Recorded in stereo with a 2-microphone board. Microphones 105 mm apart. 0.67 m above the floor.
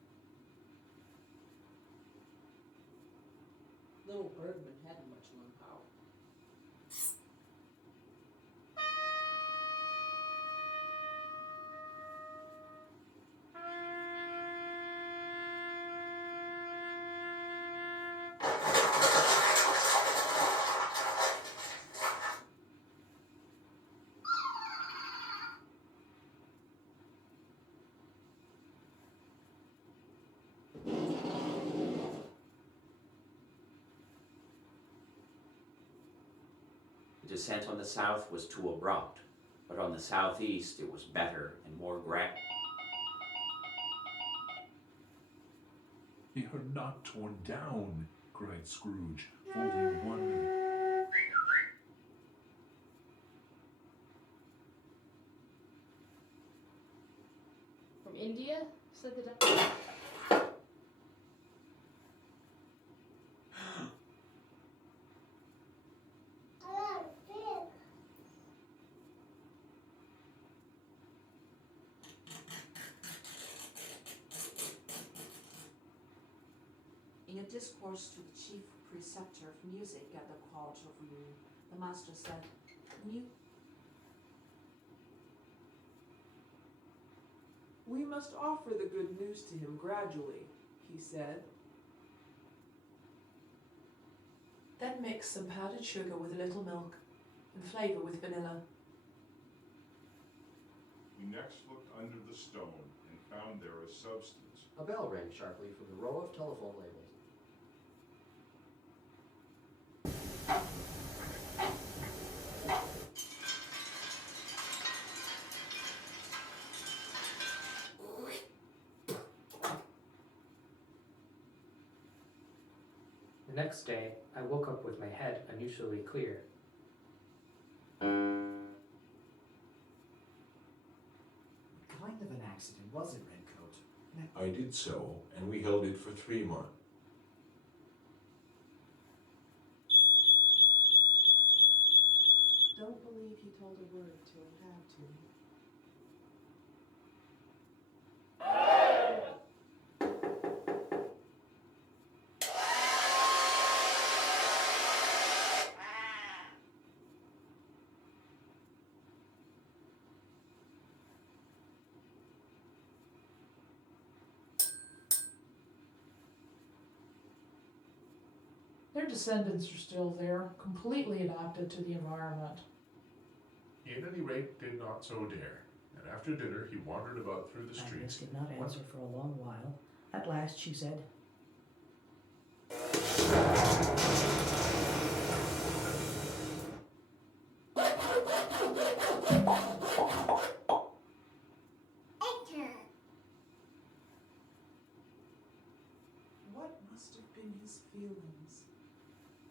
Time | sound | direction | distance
4.0 | a woman speaking | 20° right (ahead or behind) | 0.9 m
6.9 | cutlery clinking | 60° left (ahead or behind) | 0.7 m
8.8 | a trumpet | 40° left (ahead or behind) | 0.5 m
13.5 | a trumpet | 15° right (ahead or behind) | 0.5 m
18.4 | crushing | 40° left (ahead or behind) | 1.3 m
24.2 | laughter | 15° left (ahead or behind) | 1.2 m
30.7 | tape being pulled | centre (ahead or behind) | 0.9 m
37.2 | a man speaking | 30° right (ahead or behind) | 0.8 m
42.4 | a ringtone | 40° left (ahead or behind) | 0.7 m
46.4 | a man speaking | 15° left (ahead or behind) | 0.6 m
49.5 | a flute | 5° right (ahead or behind) | 1.0 m
51.1 | a bird | 60° right (ahead or behind) | 1.2 m
58.0 | a woman speaking | 40° left (ahead or behind) | 0.6 m
59.4 | dishes clattering | 60° left (ahead or behind) | 0.9 m
63.5 | a gasp | 45° left (ahead or behind) | 1.5 m
66.6 | a child speaking | 15° left (ahead or behind) | 1.4 m
72.0 | tearing paper | 65° left (ahead or behind) | 1.0 m
77.3 | a woman speaking | 15° right (ahead or behind) | 1.0 m
82.2 | a squeak | 75° right (ahead or behind) | 0.7 m
87.9 | a woman speaking | 15° right (ahead or behind) | 0.7 m
94.8 | a woman speaking | 5° left (ahead or behind) | 1.4 m
101.2 | a man speaking | 25° left (ahead or behind) | 1.4 m
104.8 | a man speaking | centre (ahead or behind) | 1.6 m
110.0 | ticking | 30° right (ahead or behind) | 0.9 m
113.2 | a chime | 30° left (ahead or behind) | 0.7 m
118.0 | throat clearing | 5° left (ahead or behind) | 1.7 m
119.5 | a splash | 50° left (ahead or behind) | 1.3 m
123.5 | a man speaking | 35° left (ahead or behind) | 1.2 m
128.0 | a piano | 55° left (ahead or behind) | 0.7 m
131.7 | a man speaking | 40° left (ahead or behind) | 1.1 m
134.3 | a man speaking | 20° left (ahead or behind) | 1.3 m
139.9 | a fire alarm | 5° left (ahead or behind) | 1.4 m
142.8 | a woman speaking | 50° left (ahead or behind) | 1.5 m
148.4 | a shout | 5° right (ahead or behind) | 1.1 m
150.0 | knocking | 5° left (ahead or behind) | 0.8 m
152.4 | a hair dryer | 5° right (ahead or behind) | 0.7 m
155.7 | a cat meowing | 10° right (ahead or behind) | 0.5 m
164.6 | a bell | 30° left (ahead or behind) | 0.9 m
168.9 | a woman speaking | 35° left (ahead or behind) | 1.3 m
173.8 | a man speaking | 5° right (ahead or behind) | 1.2 m
177.8 | a man speaking | 15° right (ahead or behind) | 0.6 m
182.7 | an explosion | centre (ahead or behind) | 0.9 m
187.8 | scissors | 60° right (ahead or behind) | 0.6 m
189.5 | a pop | 15° left (ahead or behind) | 1.3 m
192.2 | a child speaking | 5° right (ahead or behind) | 0.6 m
196.4 | a woman speaking | 30° right (ahead or behind) | 1.2 m